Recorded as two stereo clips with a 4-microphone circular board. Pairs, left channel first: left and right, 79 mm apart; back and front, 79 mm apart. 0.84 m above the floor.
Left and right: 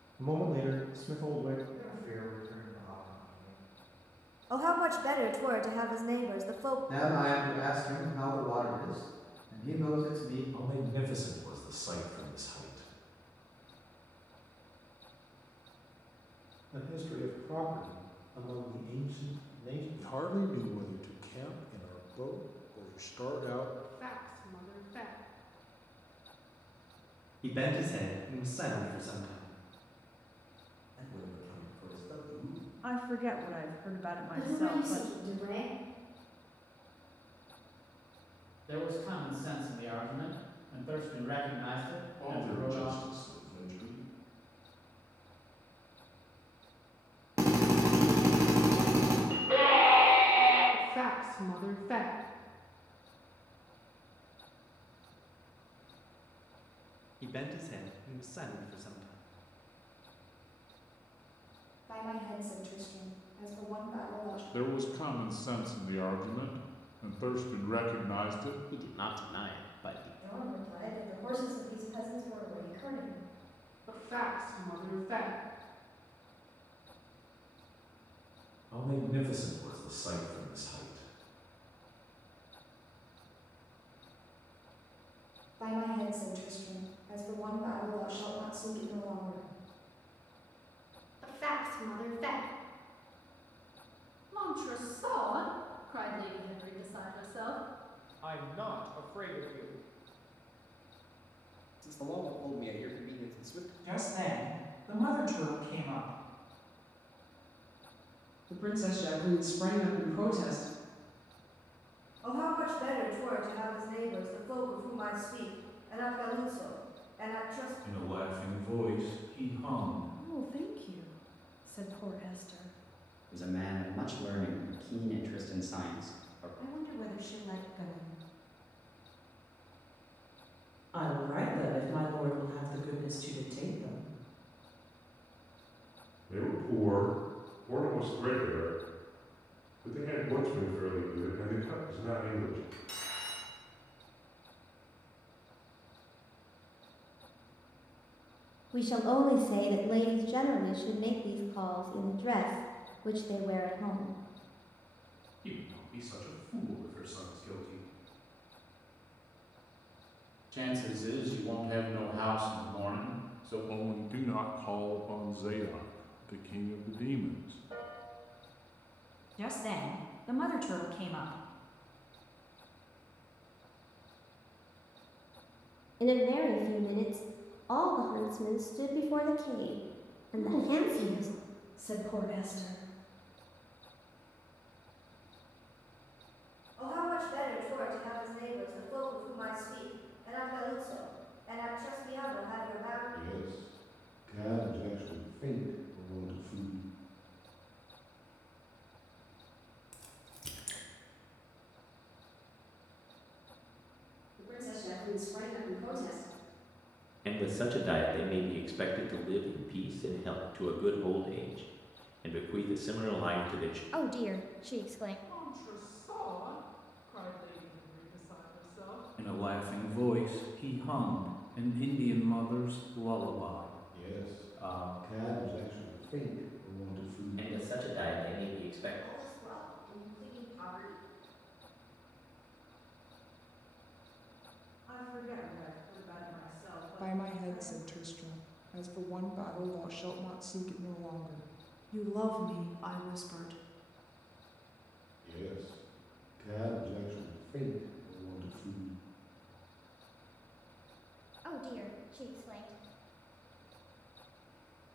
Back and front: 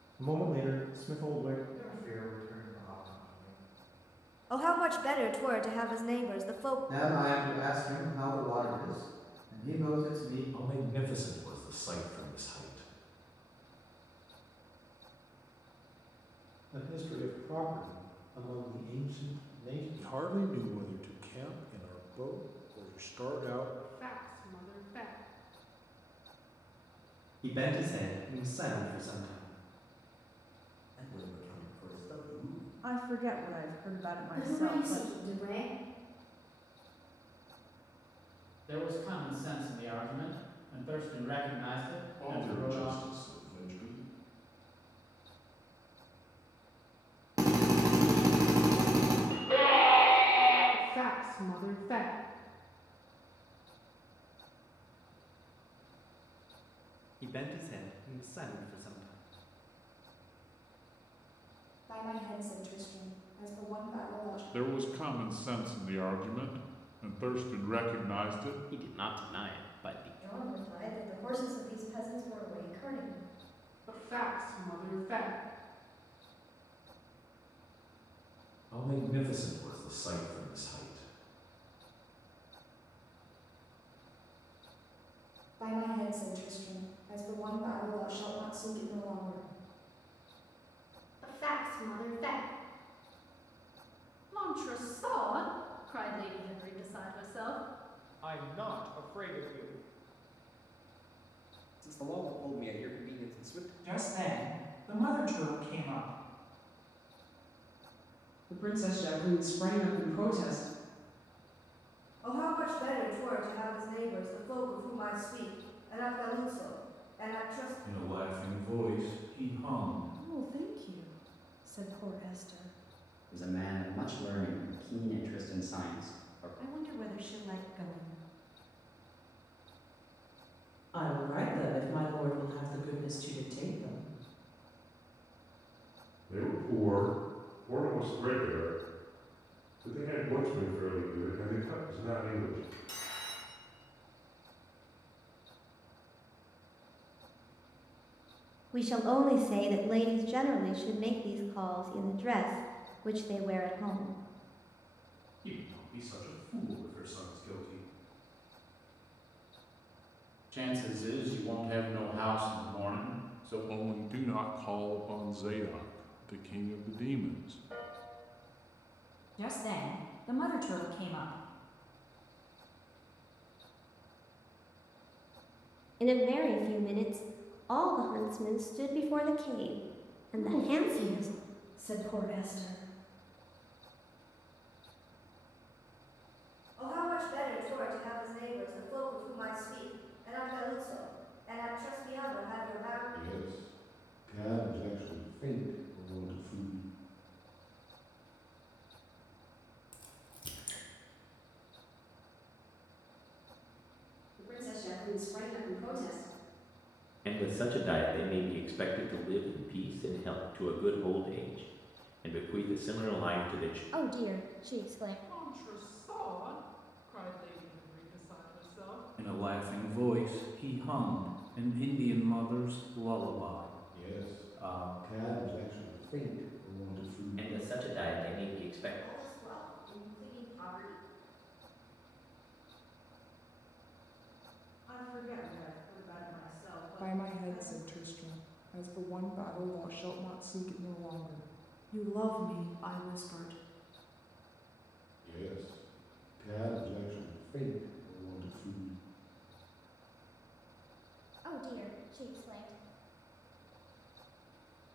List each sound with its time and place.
0.2 s a man speaking: 50° right, 0.7 m
1.7 s a man speaking: 100° right, 2.5 m
4.5 s a woman speaking: 95° right, 0.6 m
6.9 s a man speaking: 20° left, 1.4 m
10.5 s a man speaking: 115° right, 1.6 m
16.7 s a man speaking: 40° right, 1.6 m
20.0 s a man speaking: 50° left, 0.7 m
23.8 s a woman speaking: 140° left, 0.9 m
27.4 s a man speaking: 15° right, 1.2 m
31.0 s a man speaking: 120° right, 2.5 m
32.8 s a woman speaking: 20° right, 0.7 m
34.3 s a woman speaking: 120° right, 2.5 m
38.7 s a man speaking: 55° right, 2.5 m
42.2 s a man speaking: 125° left, 1.9 m
47.4 s a drill: 40° right, 0.8 m
49.3 s a scream: 150° right, 2.5 m
50.7 s a woman speaking: 170° left, 0.6 m
57.2 s a man speaking: 155° left, 0.7 m
61.9 s a woman speaking: 160° left, 2 m
64.5 s a man speaking: 70° left, 0.7 m
68.7 s a man speaking: 65° left, 0.6 m
70.2 s a woman speaking: 90° right, 3 m
73.9 s a woman speaking: 60° right, 2.5 m
78.7 s a man speaking: 140° right, 1.7 m
85.6 s a woman speaking: 40° right, 3 m
91.2 s a woman speaking: straight behind, 2 m
94.3 s a woman speaking: 80° right, 1.3 m
98.2 s a woman speaking: 55° right, 1.0 m
101.8 s a man speaking: 130° left, 1.0 m
103.8 s a woman speaking: 55° right, 2.5 m
108.5 s a woman speaking: 165° right, 1.5 m
112.2 s a woman speaking: 160° right, 1.3 m
117.8 s a man speaking: 15° right, 2 m
120.2 s a woman speaking: 25° left, 0.7 m
123.3 s a man speaking: straight behind, 1.7 m
126.6 s a woman speaking: 70° left, 1.1 m
130.9 s a woman speaking: 155° right, 2.5 m
136.3 s a man speaking: 10° right, 2 m
142.7 s cutlery clinking: 170° left, 1.9 m
148.7 s a woman speaking: 80° left, 0.7 m
155.4 s a man speaking: 15° right, 2.5 m
160.5 s a man speaking: 55° right, 1.5 m
163.7 s a man speaking: 80° left, 0.5 m
167.7 s a piano: 90° right, 1.4 m
169.4 s a woman speaking: 165° left, 0.7 m
176.0 s a woman speaking: 100° left, 0.7 m
180.4 s a woman speaking: 130° left, 1.0 m
186.8 s a woman speaking: 50° right, 3 m
193.1 s a man speaking: 155° right, 1.9 m
199.9 s a crack: 175° left, 0.8 m
204.4 s a woman speaking: 105° right, 2.5 m
207.2 s a man speaking: 170° left, 0.7 m
213.9 s a woman speaking: straight ahead, 0.5 m
215.3 s a woman speaking: 110° left, 1.2 m
219.2 s a man speaking: 40° left, 0.8 m
223.9 s a man speaking: 175° right, 1.9 m
227.4 s a man speaking: 70° right, 2 m
229.0 s a woman speaking: 155° right, 3 m
234.9 s a woman speaking: straight behind, 3 m
237.0 s a woman speaking: 170° left, 0.6 m
241.9 s a woman speaking: 175° right, 0.9 m
245.2 s a man speaking: 165° right, 2.0 m
251.4 s a woman speaking: 15° right, 0.9 m